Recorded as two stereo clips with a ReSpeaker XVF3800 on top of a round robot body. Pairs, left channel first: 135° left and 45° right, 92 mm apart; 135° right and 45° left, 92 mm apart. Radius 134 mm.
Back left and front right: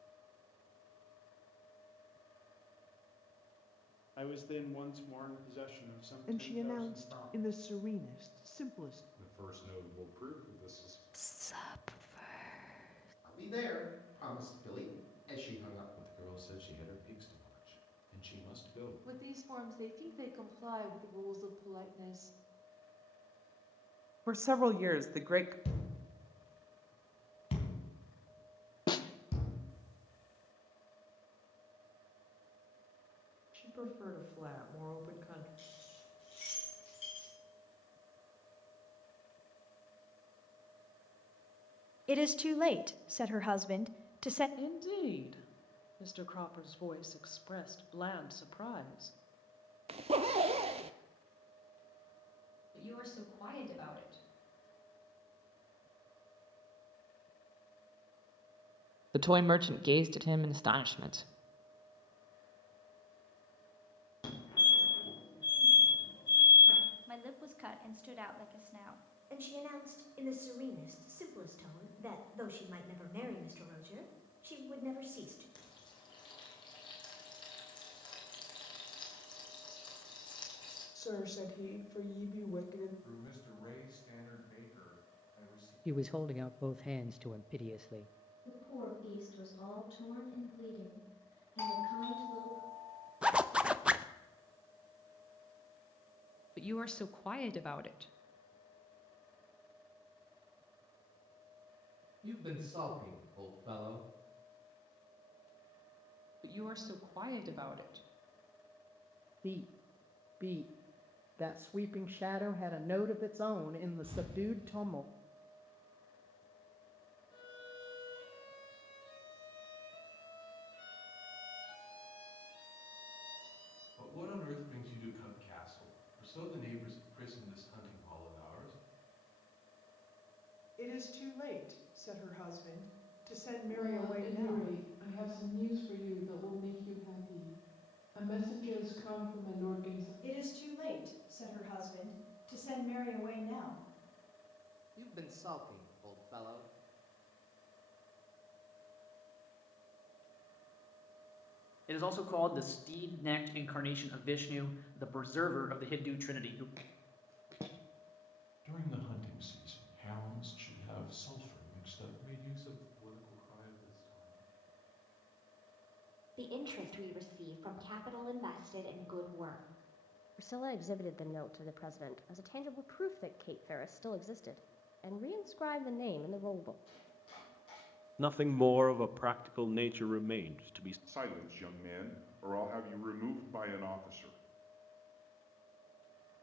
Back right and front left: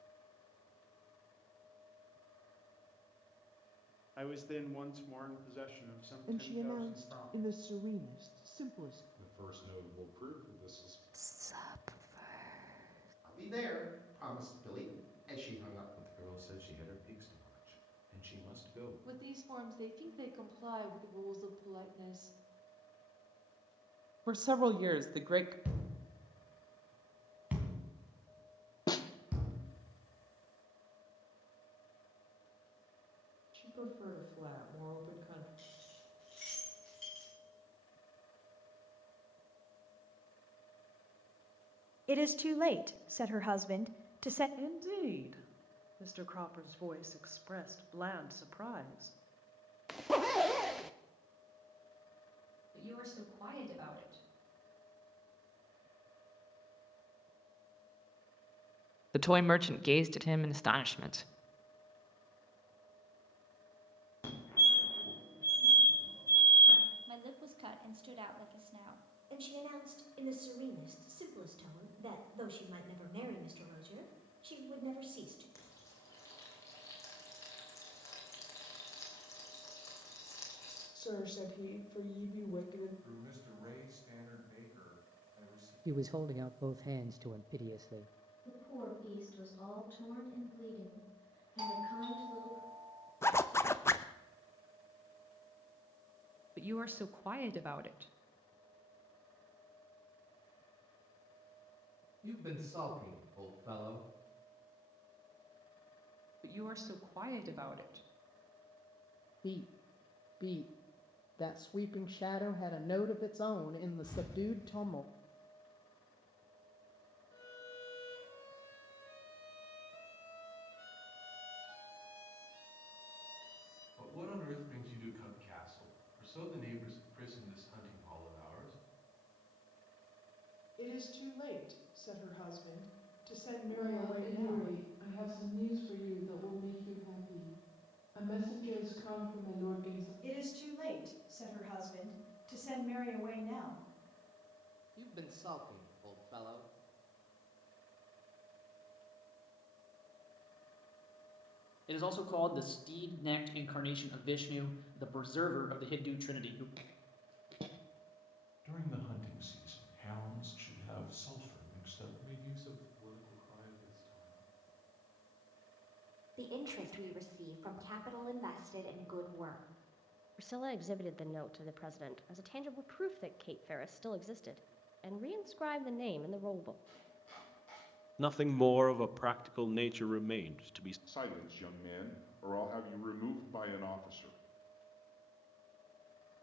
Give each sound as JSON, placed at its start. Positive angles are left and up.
{"t": 4.2, "sound": "a man speaking", "azimuth_deg": 130, "distance_m": 1.6}
{"t": 6.3, "sound": "a woman speaking", "azimuth_deg": 50, "distance_m": 0.8}
{"t": 9.2, "sound": "a man speaking", "azimuth_deg": 10, "distance_m": 3.5}
{"t": 11.1, "sound": "whispering", "azimuth_deg": 45, "distance_m": 0.7}
{"t": 13.2, "sound": "a man speaking", "azimuth_deg": 130, "distance_m": 8.0}
{"t": 16.0, "sound": "a man speaking", "azimuth_deg": 110, "distance_m": 3.5}
{"t": 19.1, "sound": "a woman speaking", "azimuth_deg": 5, "distance_m": 2.0}
{"t": 24.3, "sound": "a woman speaking", "azimuth_deg": 15, "distance_m": 0.9}
{"t": 25.6, "sound": "a thud", "azimuth_deg": 120, "distance_m": 3.0}
{"t": 28.9, "sound": "a snare drum", "azimuth_deg": 180, "distance_m": 0.6}
{"t": 33.5, "sound": "a woman speaking", "azimuth_deg": 30, "distance_m": 3.5}
{"t": 35.6, "sound": "keys jangling", "azimuth_deg": 145, "distance_m": 8.0}
{"t": 42.1, "sound": "a woman speaking", "azimuth_deg": 15, "distance_m": 0.9}
{"t": 44.6, "sound": "a woman speaking", "azimuth_deg": 110, "distance_m": 1.3}
{"t": 49.9, "sound": "a zipper", "azimuth_deg": -45, "distance_m": 0.6}
{"t": 52.7, "sound": "a woman speaking", "azimuth_deg": 100, "distance_m": 4.5}
{"t": 59.1, "sound": "a woman speaking", "azimuth_deg": -50, "distance_m": 0.7}
{"t": 64.2, "sound": "a fire alarm", "azimuth_deg": 165, "distance_m": 3.5}
{"t": 67.1, "sound": "a woman speaking", "azimuth_deg": 30, "distance_m": 1.6}
{"t": 69.3, "sound": "a woman speaking", "azimuth_deg": 25, "distance_m": 3.0}
{"t": 75.5, "sound": "frying", "azimuth_deg": 170, "distance_m": 3.5}
{"t": 81.0, "sound": "a woman speaking", "azimuth_deg": -175, "distance_m": 2.5}
{"t": 83.0, "sound": "a man speaking", "azimuth_deg": 95, "distance_m": 4.5}
{"t": 85.8, "sound": "a man speaking", "azimuth_deg": 35, "distance_m": 0.6}
{"t": 88.5, "sound": "a woman speaking", "azimuth_deg": 155, "distance_m": 9.5}
{"t": 91.6, "sound": "a doorbell", "azimuth_deg": 70, "distance_m": 4.0}
{"t": 93.2, "sound": "a zipper", "azimuth_deg": -110, "distance_m": 0.9}
{"t": 96.6, "sound": "a woman speaking", "azimuth_deg": 70, "distance_m": 1.0}
{"t": 102.2, "sound": "a man speaking", "azimuth_deg": -10, "distance_m": 3.5}
{"t": 106.4, "sound": "a woman speaking", "azimuth_deg": -5, "distance_m": 2.0}
{"t": 109.4, "sound": "a woman speaking", "azimuth_deg": -110, "distance_m": 0.9}
{"t": 114.0, "sound": "a thud", "azimuth_deg": -70, "distance_m": 2.5}
{"t": 117.3, "sound": "a violin", "azimuth_deg": 160, "distance_m": 5.5}
{"t": 124.0, "sound": "a man speaking", "azimuth_deg": 125, "distance_m": 7.0}
{"t": 130.8, "sound": "a woman speaking", "azimuth_deg": -165, "distance_m": 2.5}
{"t": 133.7, "sound": "a woman speaking", "azimuth_deg": 175, "distance_m": 3.5}
{"t": 140.2, "sound": "a woman speaking", "azimuth_deg": 140, "distance_m": 9.0}
{"t": 145.0, "sound": "a man speaking", "azimuth_deg": 5, "distance_m": 2.0}
{"t": 151.9, "sound": "a man speaking", "azimuth_deg": -155, "distance_m": 1.8}
{"t": 156.8, "sound": "footsteps", "azimuth_deg": 20, "distance_m": 1.5}
{"t": 158.7, "sound": "a man speaking", "azimuth_deg": 160, "distance_m": 3.5}
{"t": 162.2, "sound": "a man speaking", "azimuth_deg": 90, "distance_m": 4.0}
{"t": 166.4, "sound": "a woman speaking", "azimuth_deg": -5, "distance_m": 3.0}
{"t": 170.4, "sound": "a woman speaking", "azimuth_deg": 140, "distance_m": 0.8}
{"t": 176.8, "sound": "chopping", "azimuth_deg": 150, "distance_m": 10.0}
{"t": 178.2, "sound": "a man speaking", "azimuth_deg": -40, "distance_m": 0.8}
{"t": 181.1, "sound": "a man speaking", "azimuth_deg": -100, "distance_m": 2.0}